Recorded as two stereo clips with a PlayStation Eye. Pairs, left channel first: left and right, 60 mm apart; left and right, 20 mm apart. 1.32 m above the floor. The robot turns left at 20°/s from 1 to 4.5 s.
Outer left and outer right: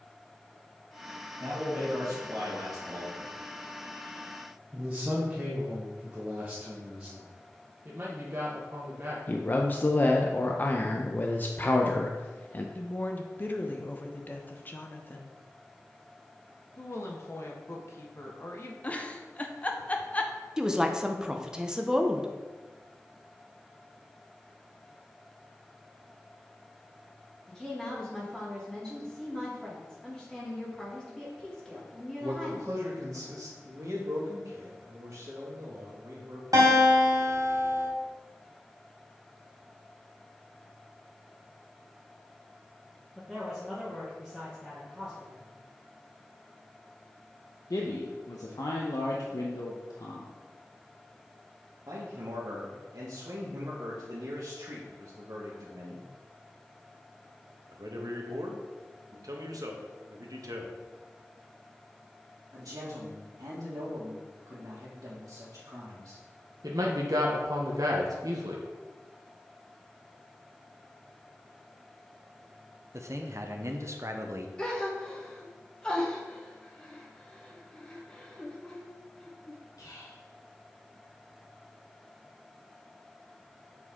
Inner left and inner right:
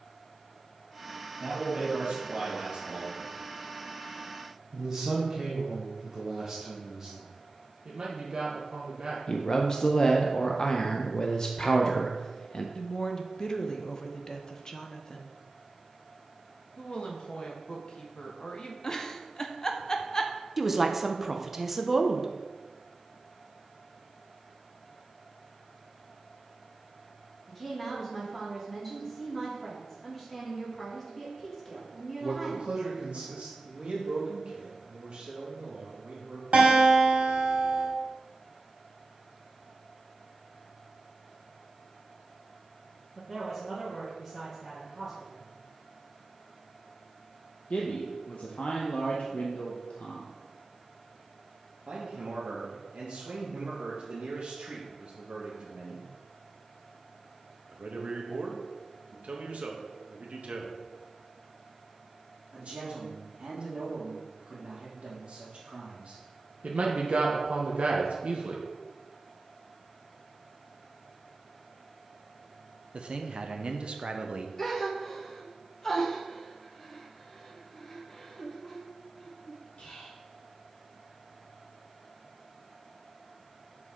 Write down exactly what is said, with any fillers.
That will make our supply last longer. The sun came home for the last time this night. It might be back upon the back. He rubs the lead or iron with his powder, and he mourned bitterly over the death of Jonathan. Who will employ a bookkeeper or even... He was like some prophetess of old. I came out, as my father has mentioned, to see my friends, understanding your parties to be at Peekskill and near the What Highlands. What the pleasure consists... We had broken camp and were sailing along, and we heard... But there was other work besides that in the hospital. Gibbie was a fine large brindled Tom. Find him or her, and swing him or her to the nearest tree, was the verdict of many. I read every report. You tell me yourself, every detail. A gentleman and a nobleman could not have done such crimes. It might be got upon the guides easily. The thing had an indescribably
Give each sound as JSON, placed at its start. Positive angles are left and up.
{"t": 1.4, "sound": "a man speaking", "azimuth_deg": -85, "distance_m": 2.0}
{"t": 4.7, "sound": "a man speaking", "side_deg": -20, "distance_m": 1.1}
{"t": 7.8, "sound": "a man speaking", "side_deg": -40, "distance_m": 1.1}
{"t": 9.3, "sound": "a man speaking", "side_deg": 30, "distance_m": 0.5}
{"t": 12.8, "sound": "a woman speaking", "side_deg": 35, "distance_m": 0.8}
{"t": 16.8, "sound": "a woman speaking", "side_deg": 50, "distance_m": 1.1}
{"t": 18.8, "sound": "a giggle", "side_deg": 25, "distance_m": 0.6}
{"t": 20.6, "sound": "a woman speaking", "side_deg": -15, "distance_m": 0.7}
{"t": 27.5, "sound": "a woman speaking", "side_deg": 10, "distance_m": 2.5}
{"t": 32.2, "sound": "a man speaking", "side_deg": -70, "distance_m": 1.9}
{"t": 33.6, "sound": "a man speaking", "side_deg": -50, "distance_m": 2.0}
{"t": 36.5, "sound": "a guitar", "side_deg": -70, "distance_m": 3.0}
{"t": 43.1, "sound": "a man speaking", "side_deg": 5, "distance_m": 1.7}
{"t": 47.7, "sound": "a man speaking", "side_deg": 70, "distance_m": 0.8}
{"t": 51.9, "sound": "a man speaking", "side_deg": -70, "distance_m": 1.1}
{"t": 57.7, "sound": "a man speaking", "side_deg": -75, "distance_m": 1.1}
{"t": 62.5, "sound": "a man speaking", "side_deg": -75, "distance_m": 1.7}
{"t": 66.6, "sound": "a man speaking", "side_deg": -75, "distance_m": 0.8}
{"t": 72.9, "sound": "a man speaking", "side_deg": -55, "distance_m": 0.7}
{"t": 74.6, "sound": "a gasp", "side_deg": 15, "distance_m": 1.1}
{"t": 79.8, "sound": "whispering", "side_deg": 75, "distance_m": 3.0}